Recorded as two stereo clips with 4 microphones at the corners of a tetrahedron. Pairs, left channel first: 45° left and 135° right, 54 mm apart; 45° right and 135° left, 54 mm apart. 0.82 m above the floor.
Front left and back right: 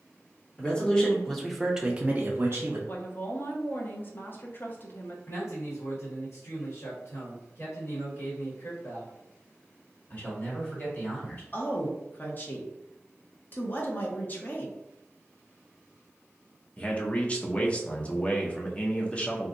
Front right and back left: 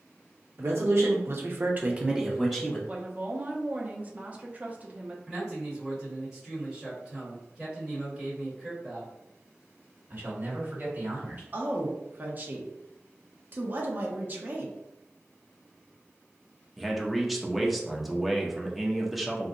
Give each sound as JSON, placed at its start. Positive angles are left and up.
{"t": 0.6, "sound": "a man speaking", "azimuth_deg": 115, "distance_m": 1.1}
{"t": 2.9, "sound": "a woman speaking", "azimuth_deg": 85, "distance_m": 0.7}
{"t": 5.3, "sound": "a man speaking", "azimuth_deg": 60, "distance_m": 1.4}
{"t": 10.1, "sound": "a man speaking", "azimuth_deg": 95, "distance_m": 1.7}
{"t": 11.5, "sound": "a woman speaking", "azimuth_deg": 90, "distance_m": 0.8}
{"t": 16.8, "sound": "a man speaking", "azimuth_deg": 45, "distance_m": 0.6}